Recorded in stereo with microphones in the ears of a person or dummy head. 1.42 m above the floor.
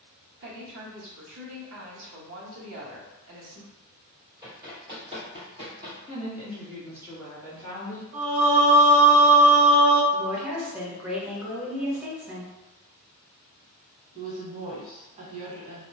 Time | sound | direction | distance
0.4 | a woman speaking | 65° right (ahead or behind) | 0.8 m
4.4 | running footsteps | 10° right (ahead or behind) | 2.0 m
6.1 | a woman speaking | 5° right (ahead or behind) | 1.7 m
8.1 | singing | 30° right (ahead or behind) | 1.2 m
10.1 | a woman speaking | centre (ahead or behind) | 1.0 m
14.2 | a woman speaking | 40° right (ahead or behind) | 0.9 m